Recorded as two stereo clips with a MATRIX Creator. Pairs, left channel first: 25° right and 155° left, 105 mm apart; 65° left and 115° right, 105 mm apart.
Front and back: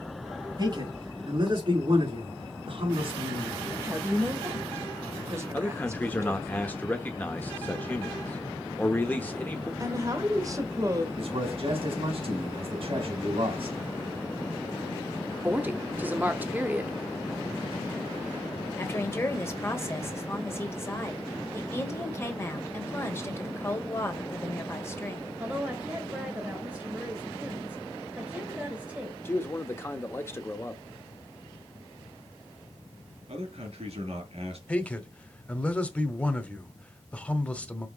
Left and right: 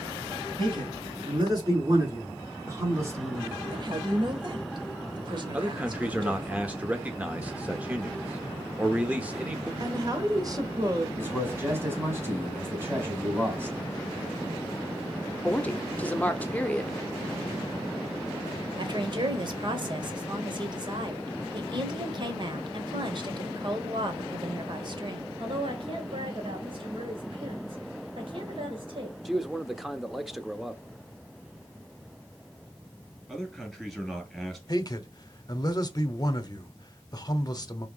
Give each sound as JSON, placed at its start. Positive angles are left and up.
{"t": 0.6, "sound": "a man speaking", "azimuth_deg": -155, "distance_m": 4.0}
{"t": 3.7, "sound": "a woman speaking", "azimuth_deg": -140, "distance_m": 1.4}
{"t": 5.5, "sound": "a man speaking", "azimuth_deg": -60, "distance_m": 0.7}
{"t": 9.8, "sound": "a woman speaking", "azimuth_deg": -155, "distance_m": 1.6}
{"t": 11.2, "sound": "a man speaking", "azimuth_deg": 180, "distance_m": 4.0}
{"t": 15.4, "sound": "a woman speaking", "azimuth_deg": 120, "distance_m": 0.8}
{"t": 18.8, "sound": "a woman speaking", "azimuth_deg": -80, "distance_m": 1.4}
{"t": 25.4, "sound": "a woman speaking", "azimuth_deg": -125, "distance_m": 2.5}
{"t": 29.2, "sound": "a man speaking", "azimuth_deg": -25, "distance_m": 0.7}
{"t": 33.3, "sound": "a man speaking", "azimuth_deg": 160, "distance_m": 3.0}
{"t": 34.7, "sound": "a man speaking", "azimuth_deg": 50, "distance_m": 1.0}